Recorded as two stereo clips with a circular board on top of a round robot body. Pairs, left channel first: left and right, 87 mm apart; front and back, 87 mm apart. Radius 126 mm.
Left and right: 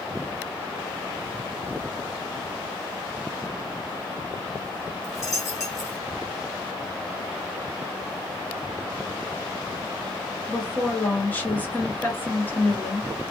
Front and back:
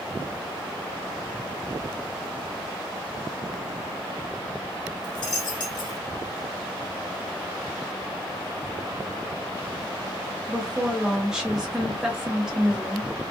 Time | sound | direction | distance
5.0 | a dropped coin | 40° left | 1.1 m
10.5 | a woman speaking | 115° left | 0.8 m